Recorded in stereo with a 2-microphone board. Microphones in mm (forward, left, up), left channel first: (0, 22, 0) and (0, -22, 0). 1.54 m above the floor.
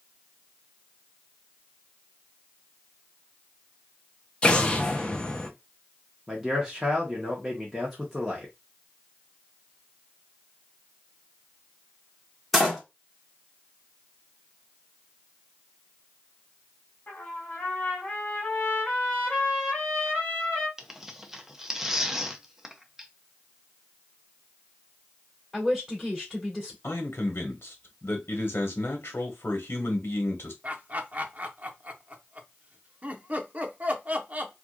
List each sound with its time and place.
4.4 s an explosion: 25° left (ahead or behind), 0.7 m
6.3 s a man speaking: centre (ahead or behind), 1.1 m
12.5 s a door slam: 5° left (ahead or behind), 1.4 m
17.1 s a trumpet: 35° left (ahead or behind), 2 m
20.8 s tearing paper: 10° right (ahead or behind), 0.5 m
25.5 s a woman speaking: 15° left (ahead or behind), 3 m
26.8 s a man speaking: 75° left (ahead or behind), 1.0 m
30.6 s laughter: 40° right (ahead or behind), 1.0 m